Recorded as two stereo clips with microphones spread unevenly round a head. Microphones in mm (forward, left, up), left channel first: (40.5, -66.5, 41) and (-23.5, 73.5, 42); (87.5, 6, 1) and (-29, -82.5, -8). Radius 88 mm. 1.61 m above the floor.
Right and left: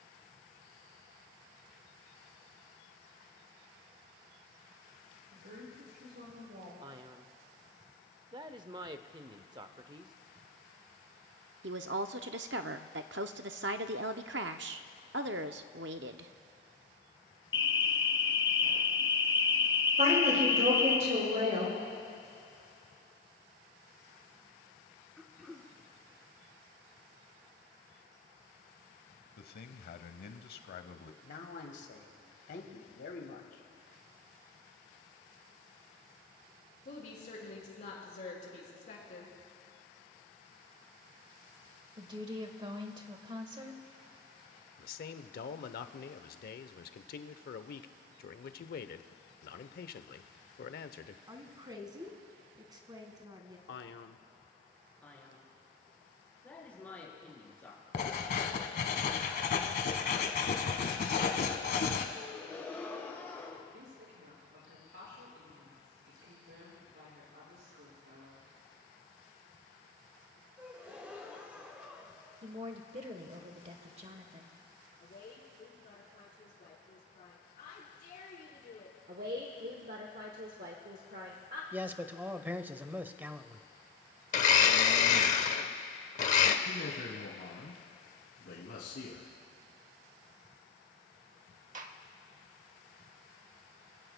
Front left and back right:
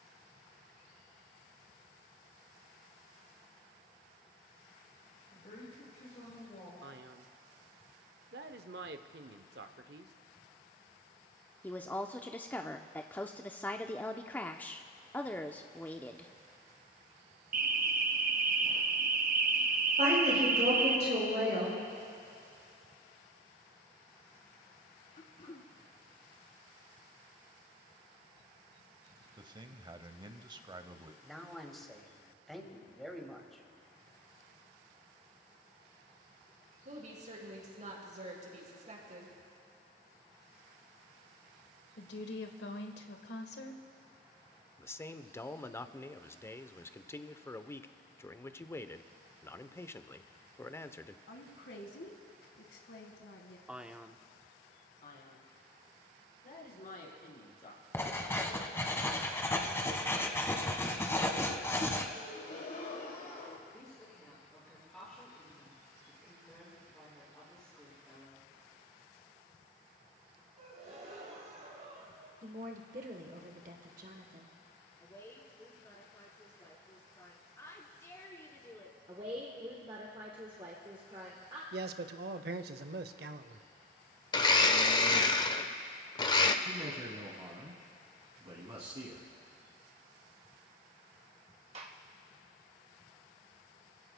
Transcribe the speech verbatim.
Ion. That is my opinion, Socrates. He was also to discover that close to the side of the L B crash, others waited. Finally, he drove into a rail. The thing had an indescribably... Now I'm safe. Thank you very much. Willoughby certainly does not deserve to be suspected. The duty of going to a concert? The same dull monotony of his days was continued for a week, during which he waited, not impatiently, for an answer to... Are you crazy? Exclaimed Thénardier. Ion. Ion. That is my opinion, Socrates. Inspector, Doctor partial ignorance is confirmed by her other schoolfellow. He mourned bitterly over the death of Jonathan. Away flew the butterfly to his wife, who was crying, I dare you to do it! Away flew the butterfly to his wife, who was crying, I... Yes, but to all appearances, a most gallant one. He meant her no harm, but he must see her.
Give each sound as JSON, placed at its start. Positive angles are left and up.
{"t": 5.3, "sound": "a woman speaking", "azimuth_deg": 90, "distance_m": 6.0}
{"t": 6.8, "sound": "a man speaking", "azimuth_deg": 180, "distance_m": 0.6}
{"t": 11.6, "sound": "a woman speaking", "azimuth_deg": 115, "distance_m": 0.5}
{"t": 17.5, "sound": "an alarm", "azimuth_deg": -125, "distance_m": 1.8}
{"t": 20.0, "sound": "a woman speaking", "azimuth_deg": 165, "distance_m": 5.0}
{"t": 25.2, "sound": "throat clearing", "azimuth_deg": 30, "distance_m": 1.6}
{"t": 29.4, "sound": "a man speaking", "azimuth_deg": -85, "distance_m": 0.8}
{"t": 31.2, "sound": "a man speaking", "azimuth_deg": -50, "distance_m": 2.5}
{"t": 36.9, "sound": "a woman speaking", "azimuth_deg": -110, "distance_m": 5.0}
{"t": 42.0, "sound": "a woman speaking", "azimuth_deg": 55, "distance_m": 1.2}
{"t": 44.8, "sound": "a man speaking", "azimuth_deg": -35, "distance_m": 0.7}
{"t": 51.3, "sound": "a woman speaking", "azimuth_deg": 50, "distance_m": 1.7}
{"t": 53.7, "sound": "a man speaking", "azimuth_deg": -60, "distance_m": 0.8}
{"t": 55.0, "sound": "a man speaking", "azimuth_deg": 15, "distance_m": 4.0}
{"t": 57.9, "sound": "writing", "azimuth_deg": -40, "distance_m": 1.5}
{"t": 62.1, "sound": "a gasp", "azimuth_deg": 10, "distance_m": 2.5}
{"t": 63.7, "sound": "a woman speaking", "azimuth_deg": 125, "distance_m": 5.5}
{"t": 70.6, "sound": "a gasp", "azimuth_deg": -170, "distance_m": 1.9}
{"t": 72.4, "sound": "a woman speaking", "azimuth_deg": 170, "distance_m": 1.1}
{"t": 75.0, "sound": "a woman speaking", "azimuth_deg": -30, "distance_m": 4.0}
{"t": 79.1, "sound": "a woman speaking", "azimuth_deg": 150, "distance_m": 1.0}
{"t": 81.7, "sound": "a man speaking", "azimuth_deg": -165, "distance_m": 0.6}
{"t": 84.3, "sound": "a blender", "azimuth_deg": -25, "distance_m": 1.0}
{"t": 86.7, "sound": "a man speaking", "azimuth_deg": -90, "distance_m": 2.5}
{"t": 91.7, "sound": "a gunshot", "azimuth_deg": 155, "distance_m": 0.8}